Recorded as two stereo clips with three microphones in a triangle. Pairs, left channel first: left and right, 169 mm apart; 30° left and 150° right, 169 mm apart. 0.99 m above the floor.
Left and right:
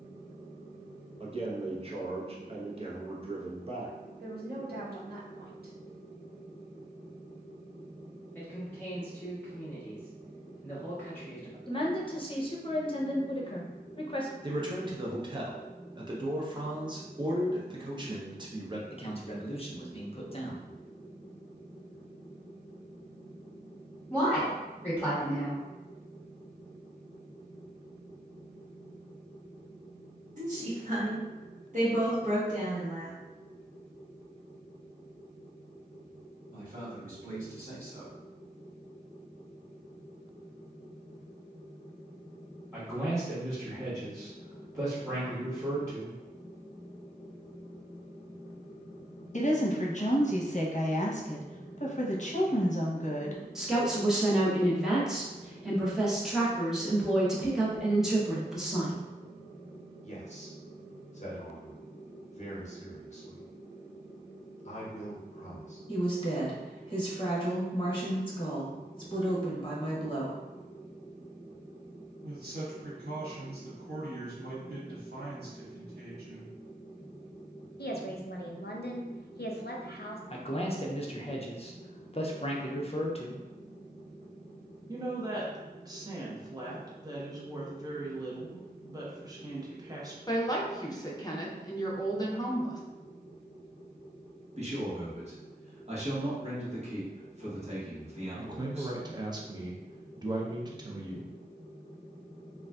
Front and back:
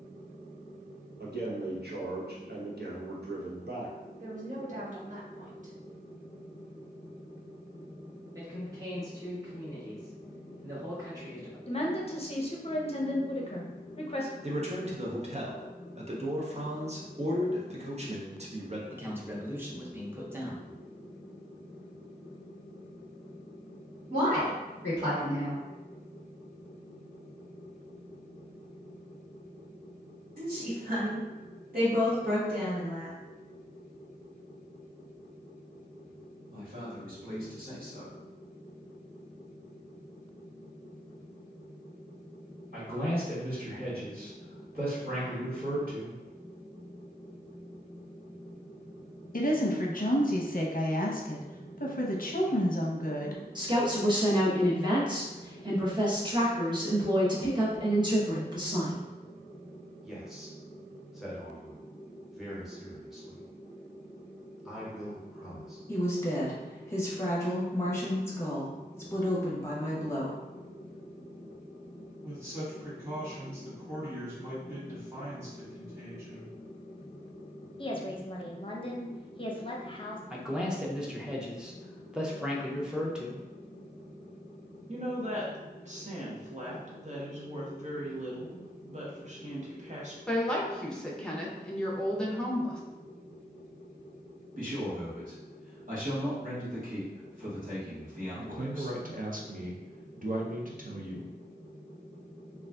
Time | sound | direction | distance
1.2 | a man speaking | 145° right | 0.8 m
4.2 | a woman speaking | 110° right | 1.0 m
8.3 | a man speaking | 160° left | 0.8 m
11.7 | a woman speaking | 55° left | 0.5 m
14.4 | a man speaking | 140° right | 0.6 m
18.9 | a man speaking | 135° left | 0.7 m
24.1 | a woman speaking | 170° right | 1.5 m
30.4 | a woman speaking | 125° right | 1.1 m
36.5 | a man speaking | 120° right | 1.5 m
42.7 | a man speaking | 160° right | 1.7 m
49.3 | a woman speaking | 55° left | 0.5 m
53.5 | a woman speaking | 175° right | 0.8 m
60.0 | a man speaking | 120° left | 1.0 m
65.9 | a woman speaking | 90° left | 0.8 m
72.2 | a man speaking | 85° right | 1.1 m
77.8 | a woman speaking | 85° left | 0.5 m
80.3 | a man speaking | 125° left | 0.5 m
84.9 | a woman speaking | 150° right | 0.8 m
90.3 | a woman speaking | 110° left | 0.5 m
94.6 | a man speaking | 130° right | 1.1 m
98.3 | a man speaking | 150° right | 0.6 m